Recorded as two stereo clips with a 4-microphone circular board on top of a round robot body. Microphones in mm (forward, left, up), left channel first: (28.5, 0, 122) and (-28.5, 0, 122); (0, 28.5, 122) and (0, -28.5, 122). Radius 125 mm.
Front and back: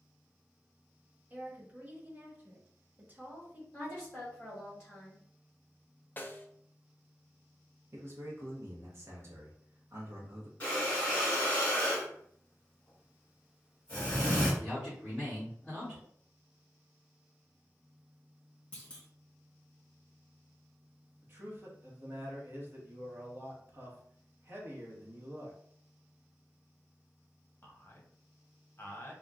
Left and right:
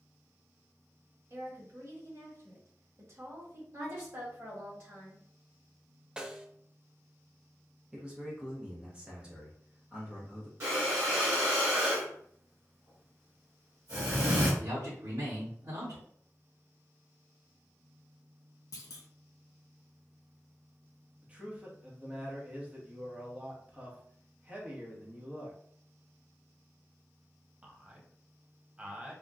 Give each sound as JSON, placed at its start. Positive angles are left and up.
{"t": 1.3, "sound": "a woman speaking", "azimuth_deg": -120, "distance_m": 1.5}
{"t": 3.7, "sound": "a woman speaking", "azimuth_deg": -70, "distance_m": 2.0}
{"t": 6.2, "sound": "a snare drum", "azimuth_deg": -25, "distance_m": 0.6}
{"t": 7.9, "sound": "a man speaking", "azimuth_deg": -160, "distance_m": 0.9}
{"t": 10.6, "sound": "breathing", "azimuth_deg": -60, "distance_m": 1.7}
{"t": 14.6, "sound": "a man speaking", "azimuth_deg": -90, "distance_m": 1.9}
{"t": 18.7, "sound": "a clunk", "azimuth_deg": 70, "distance_m": 0.5}
{"t": 21.2, "sound": "a man speaking", "azimuth_deg": -150, "distance_m": 1.1}
{"t": 27.6, "sound": "a man speaking", "azimuth_deg": -30, "distance_m": 1.0}